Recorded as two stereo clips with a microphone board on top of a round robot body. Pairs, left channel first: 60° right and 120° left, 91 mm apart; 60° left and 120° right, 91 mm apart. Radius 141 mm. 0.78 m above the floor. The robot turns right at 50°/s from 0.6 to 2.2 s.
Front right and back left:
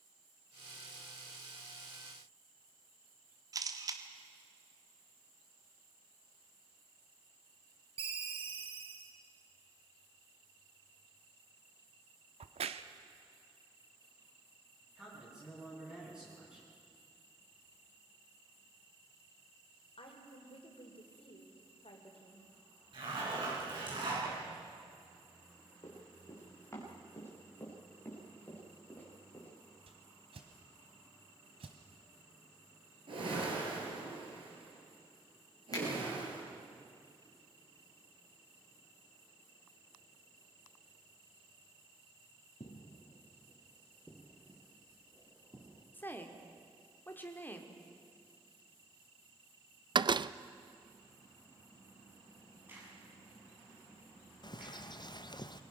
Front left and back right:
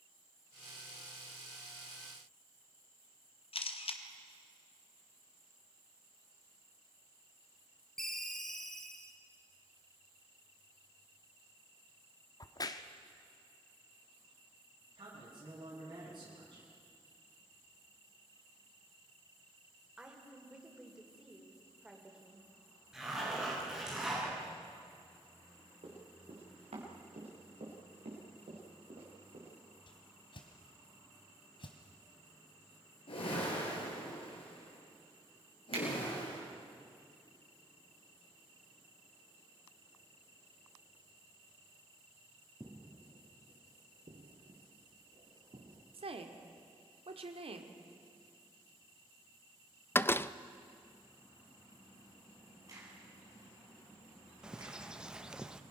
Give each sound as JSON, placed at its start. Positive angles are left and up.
{"t": 3.5, "sound": "a camera shutter", "azimuth_deg": 70, "distance_m": 1.5}
{"t": 8.0, "sound": "a ringtone", "azimuth_deg": 145, "distance_m": 1.7}
{"t": 12.4, "sound": "a crack", "azimuth_deg": 110, "distance_m": 0.7}
{"t": 14.9, "sound": "a man speaking", "azimuth_deg": -160, "distance_m": 7.5}
{"t": 20.0, "sound": "a woman speaking", "azimuth_deg": -40, "distance_m": 3.5}
{"t": 22.9, "sound": "a zipper", "azimuth_deg": 155, "distance_m": 6.5}
{"t": 25.8, "sound": "running footsteps", "azimuth_deg": -120, "distance_m": 6.0}
{"t": 29.9, "sound": "a whoosh", "azimuth_deg": 95, "distance_m": 1.4}
{"t": 33.1, "sound": "a whoosh", "azimuth_deg": 90, "distance_m": 4.5}
{"t": 35.7, "sound": "a finger snap", "azimuth_deg": -110, "distance_m": 5.5}
{"t": 42.6, "sound": "footsteps", "azimuth_deg": -65, "distance_m": 0.9}
{"t": 45.9, "sound": "a woman speaking", "azimuth_deg": -130, "distance_m": 2.0}
{"t": 50.0, "sound": "a door slam", "azimuth_deg": 120, "distance_m": 0.6}
{"t": 52.7, "sound": "a crack", "azimuth_deg": -175, "distance_m": 7.0}
{"t": 54.4, "sound": "a bird", "azimuth_deg": -40, "distance_m": 1.0}